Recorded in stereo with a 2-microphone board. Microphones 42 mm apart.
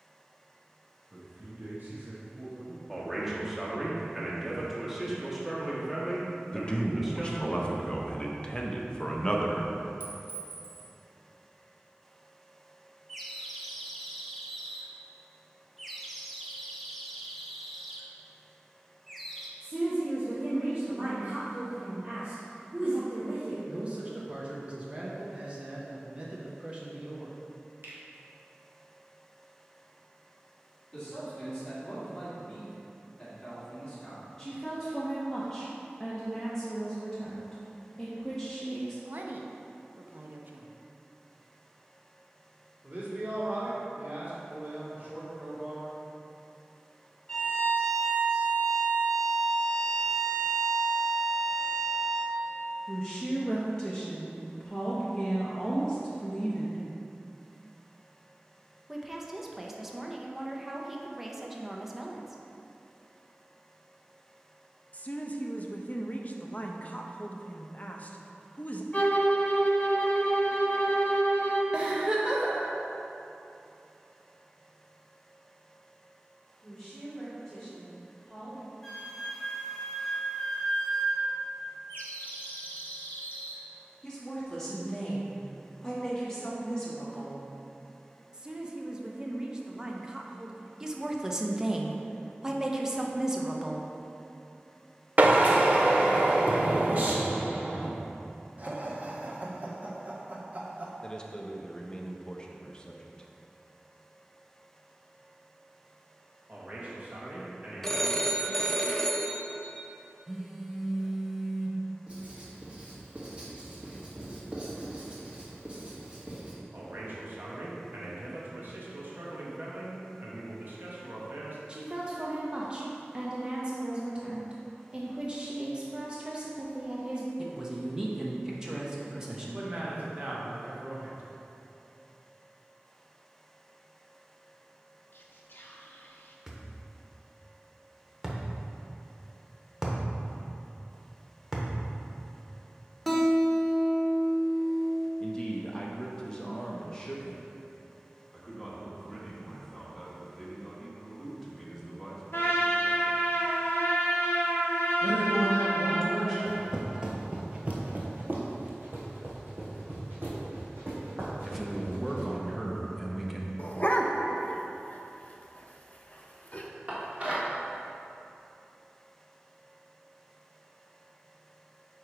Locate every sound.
1.1 s a man speaking: 50° right (ahead or behind), 1.3 m
2.9 s a man speaking: 5° right (ahead or behind), 1.2 m
6.5 s a man speaking: 25° left (ahead or behind), 0.6 m
10.0 s a clink: 50° right (ahead or behind), 0.8 m
13.1 s a bird: centre (ahead or behind), 0.7 m
19.6 s a woman speaking: 50° right (ahead or behind), 1.2 m
23.7 s a man speaking: 30° right (ahead or behind), 0.7 m
27.8 s a finger snap: 75° right (ahead or behind), 1.2 m
30.9 s a man speaking: 15° left (ahead or behind), 2 m
34.4 s a woman speaking: 10° left (ahead or behind), 0.7 m
39.0 s a woman speaking: 50° right (ahead or behind), 0.6 m
42.8 s a man speaking: 45° right (ahead or behind), 1.5 m
47.3 s a violin: 20° left (ahead or behind), 0.7 m
52.9 s a woman speaking: 15° left (ahead or behind), 0.7 m
58.9 s a woman speaking: 5° right (ahead or behind), 0.6 m
64.9 s a woman speaking: 40° left (ahead or behind), 0.5 m
68.9 s a violin: 35° left (ahead or behind), 0.7 m
71.7 s a giggle: 20° right (ahead or behind), 0.9 m
76.6 s a woman speaking: 5° right (ahead or behind), 1.7 m
78.8 s a flute: 5° left (ahead or behind), 1.2 m
81.9 s a bird: 55° left (ahead or behind), 1.1 m
84.0 s a woman speaking: 15° left (ahead or behind), 1.6 m
88.3 s a woman speaking: 20° right (ahead or behind), 0.6 m
90.8 s a woman speaking: 15° right (ahead or behind), 0.6 m
95.2 s a drill: 45° right (ahead or behind), 0.9 m
98.6 s laughter: 35° right (ahead or behind), 1.0 m
101.0 s a man speaking: 20° left (ahead or behind), 0.5 m
106.5 s a man speaking: 35° right (ahead or behind), 1.4 m
107.8 s a phone ringing: 10° left (ahead or behind), 0.5 m
110.3 s a phone buzzing: 5° right (ahead or behind), 0.7 m
112.1 s writing: 25° right (ahead or behind), 1.5 m
116.7 s a man speaking: 55° right (ahead or behind), 1.1 m
121.7 s a woman speaking: 25° right (ahead or behind), 0.7 m
127.4 s a man speaking: 15° right (ahead or behind), 1.0 m
129.5 s a man speaking: 35° right (ahead or behind), 1.3 m
135.1 s whispering: 60° left (ahead or behind), 0.6 m
136.5 s a thud: 15° right (ahead or behind), 0.9 m
143.1 s a guitar: centre (ahead or behind), 0.9 m
145.2 s a man speaking: 15° left (ahead or behind), 0.7 m
148.3 s a man speaking: centre (ahead or behind), 1.3 m
152.3 s a trumpet: 65° left (ahead or behind), 0.8 m
155.0 s a man speaking: 5° left (ahead or behind), 1.3 m
156.4 s footsteps: centre (ahead or behind), 1.1 m; by 162.3 s 65° right (ahead or behind), 3.5 m
161.4 s a man speaking: 5° right (ahead or behind), 0.7 m
163.6 s a dog barking: 35° left (ahead or behind), 0.5 m
166.9 s dishes clattering: 35° right (ahead or behind), 1.1 m